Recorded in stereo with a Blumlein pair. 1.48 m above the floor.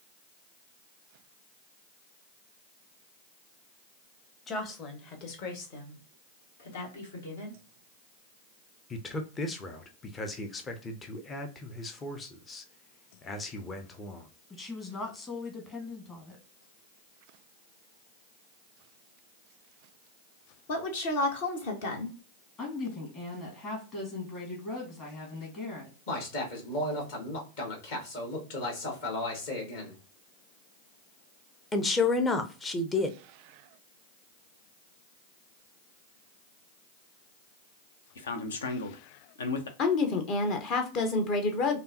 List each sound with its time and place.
4.5 s a woman speaking: 20° left, 1.1 m; by 7.6 s 65° left, 2.5 m
8.9 s a man speaking: 20° left, 0.6 m
14.5 s a woman speaking: 20° left, 1.3 m
20.7 s a woman speaking: 50° left, 1.3 m
22.6 s a woman speaking: 30° left, 2 m
26.1 s a man speaking: 50° left, 2 m
31.7 s a woman speaking: 15° left, 0.7 m
38.1 s a man speaking: 65° left, 0.8 m
39.8 s a woman speaking: 35° left, 0.9 m